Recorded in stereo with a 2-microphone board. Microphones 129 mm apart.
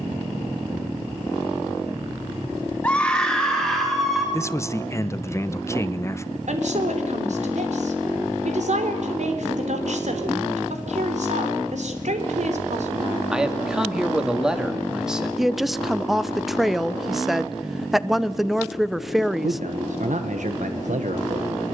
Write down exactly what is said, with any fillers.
This was the end of the Vandal king in Africa. And so it comes to this. We desire to make for the Dutch settlement of Curaçao as straightly as possible. I have come here with a letter, I said. He had just come off the trail, he said, at one of the North River ferries. Are not measured by pleasure alone.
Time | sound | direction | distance
2.8 | a scream | 10° left (ahead or behind) | 3 m
4.3 | a man speaking | 20° left (ahead or behind) | 0.9 m
6.5 | a woman speaking | 65° right (ahead or behind) | 3.5 m
13.3 | a man speaking | 5° right (ahead or behind) | 1.9 m
15.4 | a woman speaking | centre (ahead or behind) | 0.8 m
19.4 | a man speaking | 70° right (ahead or behind) | 1.4 m